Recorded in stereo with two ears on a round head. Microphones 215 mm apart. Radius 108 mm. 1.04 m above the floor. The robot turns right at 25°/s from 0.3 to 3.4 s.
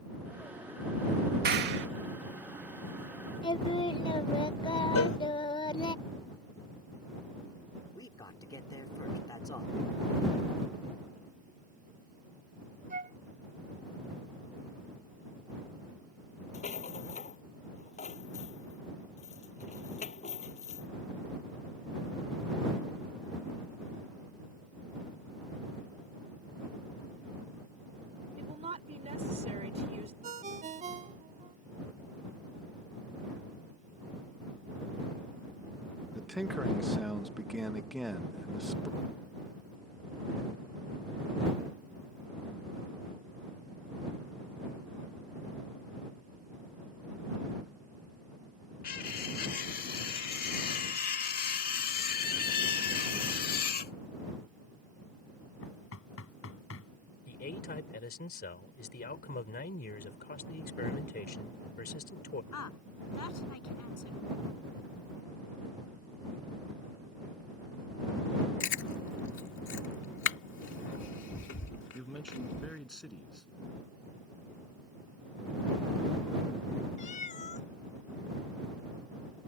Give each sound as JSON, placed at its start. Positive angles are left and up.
{"t": 1.4, "sound": "a clap", "side_deg": -40}
{"t": 3.4, "sound": "singing", "side_deg": 20}
{"t": 5.0, "sound": "a cowbell", "side_deg": 55}
{"t": 7.9, "sound": "a man speaking", "side_deg": 15}
{"t": 12.9, "sound": "a flute", "side_deg": -35}
{"t": 16.5, "sound": "a rattle", "side_deg": 30}
{"t": 28.4, "sound": "a woman speaking", "side_deg": -25}
{"t": 30.2, "sound": "a ringtone", "side_deg": -30}
{"t": 36.1, "sound": "a man speaking", "side_deg": 0}
{"t": 48.8, "sound": "cutlery clinking", "side_deg": 40}
{"t": 55.6, "sound": "knocking", "side_deg": 55}
{"t": 57.3, "sound": "a man speaking", "side_deg": 40}
{"t": 62.5, "sound": "a woman speaking", "side_deg": 75}
{"t": 68.6, "sound": "chewing", "side_deg": 50}
{"t": 71.9, "sound": "a man speaking", "side_deg": 5}
{"t": 77.0, "sound": "a cat meowing", "side_deg": 35}